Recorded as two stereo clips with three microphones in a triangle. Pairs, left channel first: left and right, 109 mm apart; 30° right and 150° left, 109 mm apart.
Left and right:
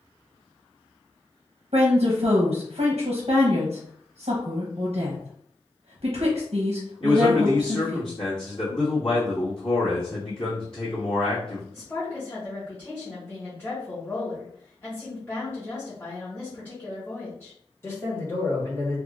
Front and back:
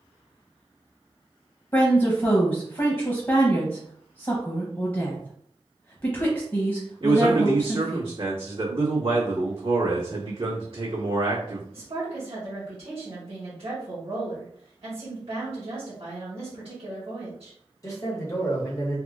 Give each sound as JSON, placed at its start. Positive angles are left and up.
{"t": 1.7, "sound": "a woman speaking", "azimuth_deg": -90, "distance_m": 0.9}
{"t": 7.0, "sound": "a man speaking", "azimuth_deg": 115, "distance_m": 1.4}
{"t": 11.7, "sound": "a woman speaking", "azimuth_deg": 160, "distance_m": 1.3}
{"t": 17.8, "sound": "a man speaking", "azimuth_deg": 25, "distance_m": 1.2}